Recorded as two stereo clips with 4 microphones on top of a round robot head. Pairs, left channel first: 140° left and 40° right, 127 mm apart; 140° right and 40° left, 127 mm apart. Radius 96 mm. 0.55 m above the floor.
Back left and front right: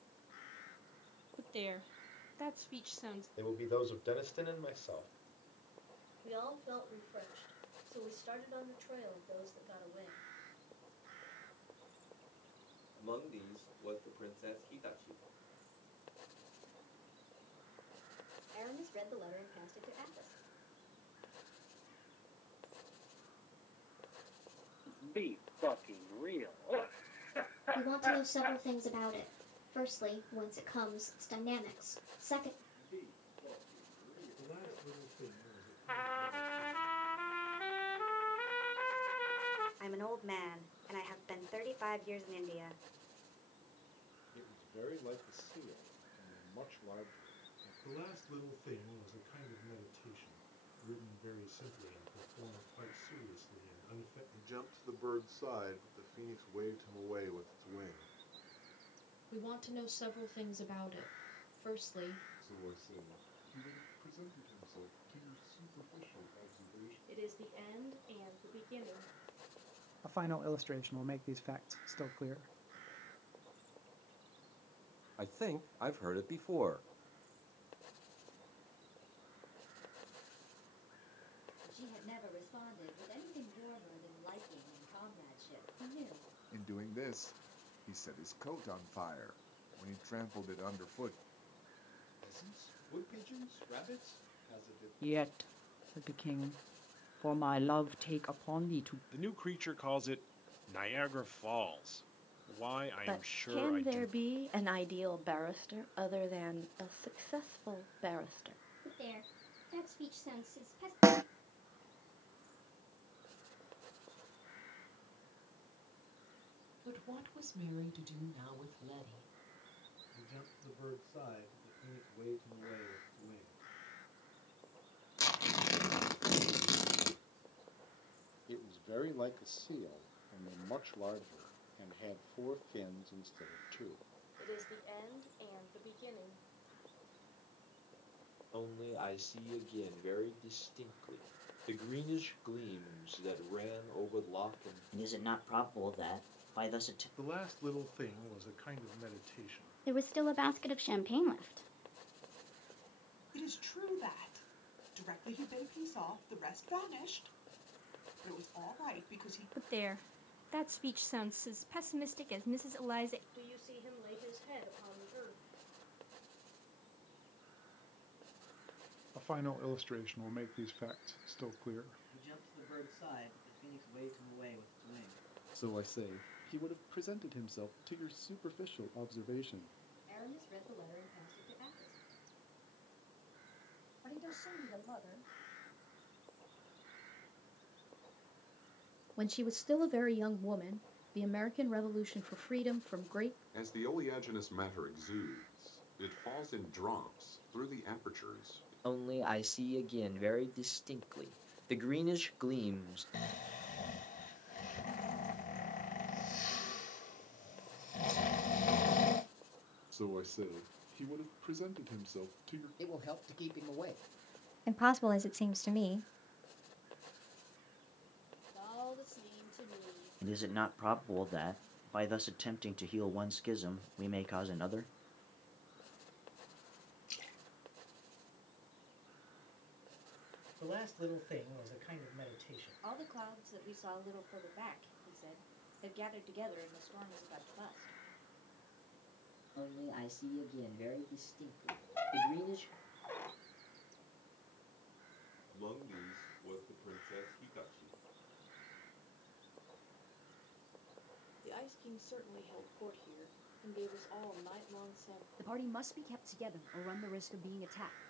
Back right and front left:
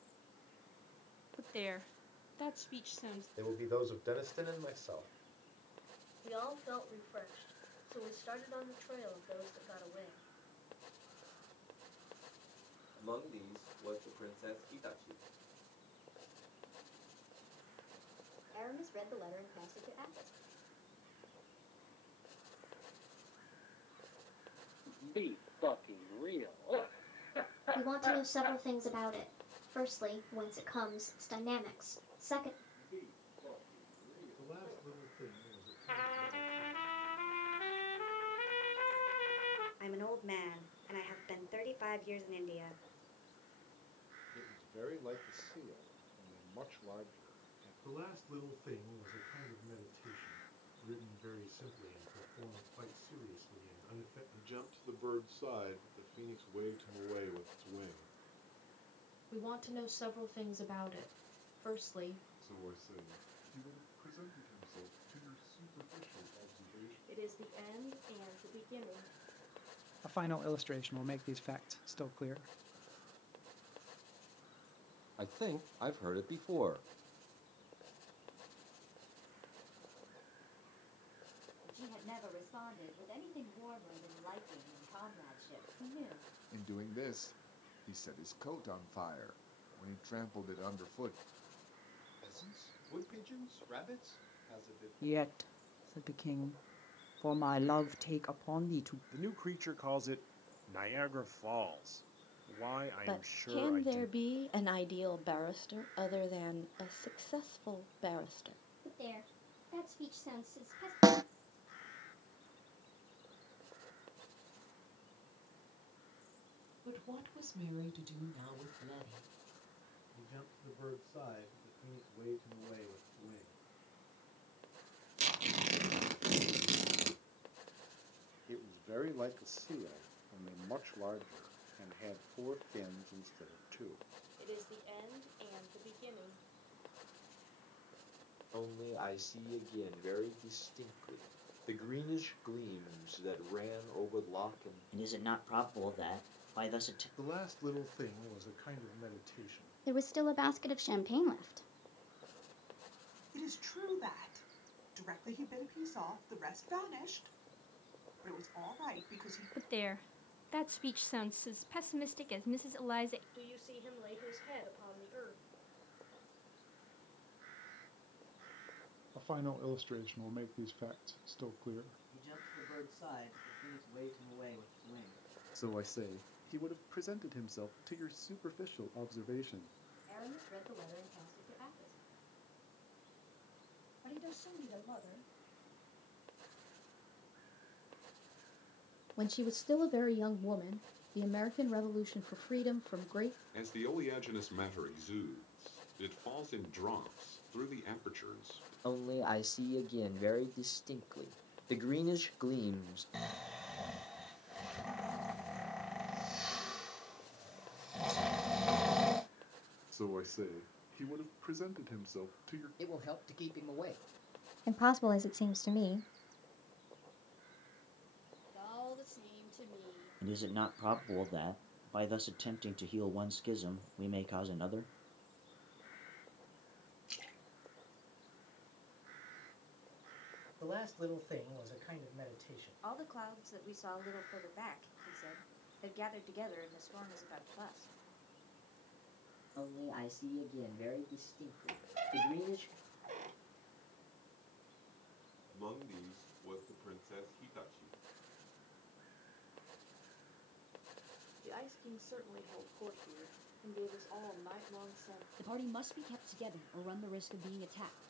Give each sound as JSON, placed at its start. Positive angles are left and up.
{"t": 1.4, "sound": "a woman speaking", "azimuth_deg": -25, "distance_m": 1.1}
{"t": 3.4, "sound": "a man speaking", "azimuth_deg": 105, "distance_m": 2.0}
{"t": 6.2, "sound": "a woman speaking", "azimuth_deg": -60, "distance_m": 4.0}
{"t": 13.0, "sound": "a man speaking", "azimuth_deg": 155, "distance_m": 4.5}
{"t": 18.5, "sound": "a woman speaking", "azimuth_deg": -25, "distance_m": 3.5}
{"t": 24.9, "sound": "a man speaking", "azimuth_deg": -160, "distance_m": 0.7}
{"t": 27.8, "sound": "a woman speaking", "azimuth_deg": 130, "distance_m": 3.0}
{"t": 32.6, "sound": "a man speaking", "azimuth_deg": 150, "distance_m": 4.0}
{"t": 34.4, "sound": "a man speaking", "azimuth_deg": 150, "distance_m": 3.5}
{"t": 35.9, "sound": "a trumpet", "azimuth_deg": -145, "distance_m": 1.9}
{"t": 39.8, "sound": "a woman speaking", "azimuth_deg": -130, "distance_m": 1.8}
{"t": 44.3, "sound": "a man speaking", "azimuth_deg": 125, "distance_m": 1.7}
{"t": 47.8, "sound": "a man speaking", "azimuth_deg": 115, "distance_m": 3.0}
{"t": 54.3, "sound": "a man speaking", "azimuth_deg": 15, "distance_m": 1.7}
{"t": 59.3, "sound": "a woman speaking", "azimuth_deg": 145, "distance_m": 3.0}
{"t": 62.4, "sound": "a man speaking", "azimuth_deg": 130, "distance_m": 4.0}
{"t": 67.1, "sound": "a woman speaking", "azimuth_deg": -25, "distance_m": 2.5}
{"t": 70.0, "sound": "a man speaking", "azimuth_deg": -55, "distance_m": 0.6}
{"t": 75.2, "sound": "a man speaking", "azimuth_deg": 10, "distance_m": 0.9}
{"t": 81.6, "sound": "a woman speaking", "azimuth_deg": 145, "distance_m": 4.5}
{"t": 86.5, "sound": "a man speaking", "azimuth_deg": -170, "distance_m": 0.9}
{"t": 92.2, "sound": "a man speaking", "azimuth_deg": 125, "distance_m": 3.0}
{"t": 95.0, "sound": "a woman speaking", "azimuth_deg": -160, "distance_m": 0.6}
{"t": 99.1, "sound": "a man speaking", "azimuth_deg": 60, "distance_m": 0.7}
{"t": 103.1, "sound": "a woman speaking", "azimuth_deg": -115, "distance_m": 0.9}
{"t": 108.8, "sound": "a woman speaking", "azimuth_deg": -15, "distance_m": 2.0}
{"t": 111.0, "sound": "a snare drum", "azimuth_deg": 5, "distance_m": 0.5}
{"t": 116.8, "sound": "a woman speaking", "azimuth_deg": -5, "distance_m": 2.5}
{"t": 120.1, "sound": "a man speaking", "azimuth_deg": 165, "distance_m": 4.0}
{"t": 125.2, "sound": "tearing paper", "azimuth_deg": 75, "distance_m": 1.0}
{"t": 128.5, "sound": "a man speaking", "azimuth_deg": 100, "distance_m": 1.2}
{"t": 134.4, "sound": "a woman speaking", "azimuth_deg": 80, "distance_m": 1.7}
{"t": 138.5, "sound": "a man speaking", "azimuth_deg": 160, "distance_m": 2.0}
{"t": 144.9, "sound": "a man speaking", "azimuth_deg": 175, "distance_m": 2.0}
{"t": 147.2, "sound": "a man speaking", "azimuth_deg": -150, "distance_m": 1.3}
{"t": 149.9, "sound": "a woman speaking", "azimuth_deg": -155, "distance_m": 1.2}
{"t": 153.3, "sound": "a woman speaking", "azimuth_deg": 105, "distance_m": 2.5}
{"t": 159.6, "sound": "a woman speaking", "azimuth_deg": -85, "distance_m": 0.9}
{"t": 163.3, "sound": "a woman speaking", "azimuth_deg": -45, "distance_m": 4.0}
{"t": 169.2, "sound": "a man speaking", "azimuth_deg": 35, "distance_m": 0.8}
{"t": 172.1, "sound": "a man speaking", "azimuth_deg": 160, "distance_m": 4.5}
{"t": 175.6, "sound": "a man speaking", "azimuth_deg": 165, "distance_m": 1.0}
{"t": 180.1, "sound": "a woman speaking", "azimuth_deg": 140, "distance_m": 5.0}
{"t": 184.0, "sound": "a man speaking", "azimuth_deg": -160, "distance_m": 2.5}
{"t": 189.2, "sound": "a woman speaking", "azimuth_deg": -125, "distance_m": 0.7}
{"t": 193.5, "sound": "a man speaking", "azimuth_deg": -160, "distance_m": 1.8}
{"t": 198.8, "sound": "a man speaking", "azimuth_deg": -125, "distance_m": 1.0}
{"t": 203.1, "sound": "snoring", "azimuth_deg": 125, "distance_m": 0.6}
{"t": 209.9, "sound": "a man speaking", "azimuth_deg": -25, "distance_m": 1.7}
{"t": 212.8, "sound": "a man speaking", "azimuth_deg": 175, "distance_m": 1.5}
{"t": 214.7, "sound": "a woman speaking", "azimuth_deg": -130, "distance_m": 0.7}
{"t": 218.5, "sound": "a woman speaking", "azimuth_deg": 180, "distance_m": 2.0}
{"t": 220.2, "sound": "a man speaking", "azimuth_deg": 35, "distance_m": 0.8}
{"t": 227.1, "sound": "a splash", "azimuth_deg": 125, "distance_m": 5.0}
{"t": 230.6, "sound": "a man speaking", "azimuth_deg": -25, "distance_m": 4.0}
{"t": 232.8, "sound": "a woman speaking", "azimuth_deg": -75, "distance_m": 2.0}
{"t": 239.6, "sound": "a man speaking", "azimuth_deg": 145, "distance_m": 4.5}
{"t": 241.7, "sound": "a squeak", "azimuth_deg": 65, "distance_m": 0.7}
{"t": 245.5, "sound": "a man speaking", "azimuth_deg": 130, "distance_m": 4.5}
{"t": 251.4, "sound": "a woman speaking", "azimuth_deg": 110, "distance_m": 2.5}
{"t": 255.4, "sound": "a woman speaking", "azimuth_deg": 15, "distance_m": 0.9}